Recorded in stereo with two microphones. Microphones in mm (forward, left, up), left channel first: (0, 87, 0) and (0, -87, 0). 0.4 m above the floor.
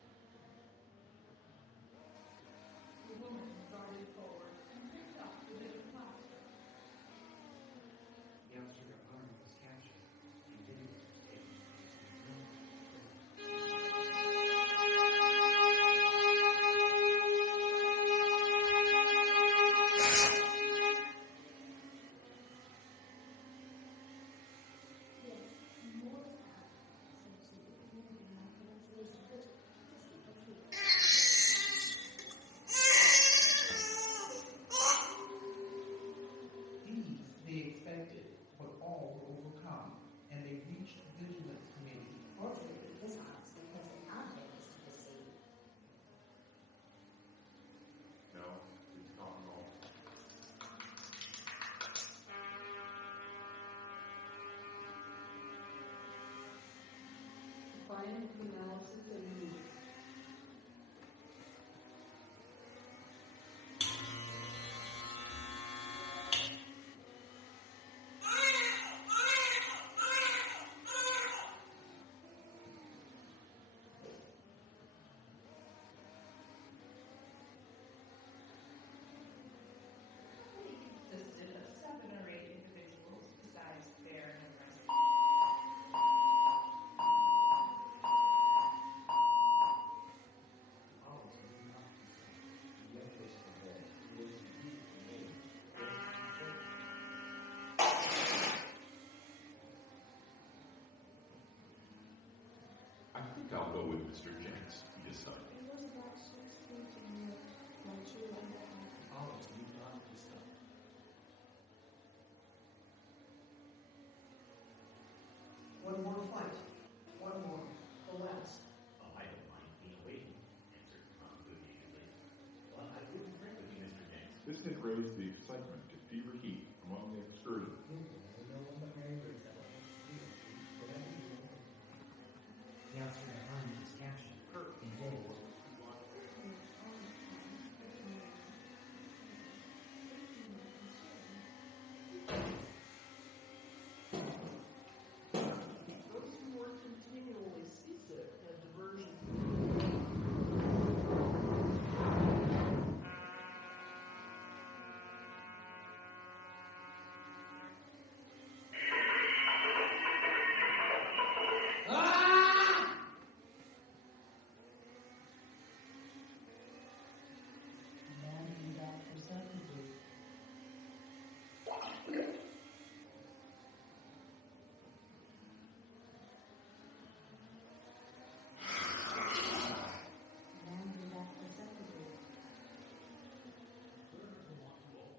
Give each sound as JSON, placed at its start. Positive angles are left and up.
{"t": 3.0, "sound": "a woman speaking", "side_deg": -15, "distance_m": 1.6}
{"t": 8.5, "sound": "a man speaking", "side_deg": 30, "distance_m": 1.2}
{"t": 13.4, "sound": "a violin", "side_deg": 55, "distance_m": 1.5}
{"t": 19.9, "sound": "tearing paper", "side_deg": 25, "distance_m": 2.0}
{"t": 25.2, "sound": "a woman speaking", "side_deg": -20, "distance_m": 1.6}
{"t": 30.7, "sound": "a baby crying", "side_deg": -20, "distance_m": 0.6}
{"t": 35.0, "sound": "a clink", "side_deg": 10, "distance_m": 1.6}
{"t": 36.8, "sound": "a woman speaking", "side_deg": 55, "distance_m": 1.9}
{"t": 42.4, "sound": "a woman speaking", "side_deg": 60, "distance_m": 1.9}
{"t": 48.3, "sound": "a man speaking", "side_deg": -15, "distance_m": 0.8}
{"t": 49.8, "sound": "a crack", "side_deg": 30, "distance_m": 0.8}
{"t": 52.2, "sound": "a trumpet", "side_deg": 65, "distance_m": 1.8}
{"t": 57.7, "sound": "a woman speaking", "side_deg": 25, "distance_m": 1.2}
{"t": 63.8, "sound": "a buzzer", "side_deg": 35, "distance_m": 0.6}
{"t": 68.2, "sound": "a baby crying", "side_deg": 65, "distance_m": 1.6}
{"t": 74.0, "sound": "a whoosh", "side_deg": 60, "distance_m": 2.0}
{"t": 80.2, "sound": "a woman speaking", "side_deg": 40, "distance_m": 1.7}
{"t": 84.9, "sound": "an alarm", "side_deg": 10, "distance_m": 1.6}
{"t": 90.9, "sound": "a man speaking", "side_deg": 25, "distance_m": 1.6}
{"t": 92.8, "sound": "a man speaking", "side_deg": 5, "distance_m": 0.9}
{"t": 95.7, "sound": "a trumpet", "side_deg": 75, "distance_m": 1.6}
{"t": 97.8, "sound": "a crack", "side_deg": -20, "distance_m": 1.5}
{"t": 103.1, "sound": "a man speaking", "side_deg": 25, "distance_m": 0.8}
{"t": 105.5, "sound": "a woman speaking", "side_deg": 30, "distance_m": 0.8}
{"t": 109.0, "sound": "a man speaking", "side_deg": 5, "distance_m": 0.9}
{"t": 115.8, "sound": "a woman speaking", "side_deg": 60, "distance_m": 1.6}
{"t": 119.0, "sound": "a man speaking", "side_deg": 40, "distance_m": 1.5}
{"t": 124.5, "sound": "a man speaking", "side_deg": -10, "distance_m": 0.8}
{"t": 127.8, "sound": "a man speaking", "side_deg": -30, "distance_m": 1.0}
{"t": 132.9, "sound": "a man speaking", "side_deg": -20, "distance_m": 1.4}
{"t": 134.4, "sound": "a man speaking", "side_deg": 0, "distance_m": 1.0}
{"t": 136.1, "sound": "a woman speaking", "side_deg": 15, "distance_m": 2.0}
{"t": 142.3, "sound": "a door slam", "side_deg": 10, "distance_m": 2.0}
{"t": 144.1, "sound": "a thud", "side_deg": -40, "distance_m": 0.8}
{"t": 146.1, "sound": "a woman speaking", "side_deg": 25, "distance_m": 1.0}
{"t": 149.2, "sound": "snoring", "side_deg": 0, "distance_m": 1.7}
{"t": 153.0, "sound": "a trumpet", "side_deg": -15, "distance_m": 0.6}
{"t": 158.7, "sound": "singing", "side_deg": -10, "distance_m": 1.8}
{"t": 161.8, "sound": "a scream", "side_deg": -30, "distance_m": 1.1}
{"t": 168.1, "sound": "a woman speaking", "side_deg": 55, "distance_m": 2.0}
{"t": 171.7, "sound": "a splash", "side_deg": -65, "distance_m": 0.7}
{"t": 178.6, "sound": "a hiss", "side_deg": 45, "distance_m": 1.6}
{"t": 180.5, "sound": "a woman speaking", "side_deg": 5, "distance_m": 0.9}
{"t": 183.9, "sound": "a man speaking", "side_deg": 45, "distance_m": 2.0}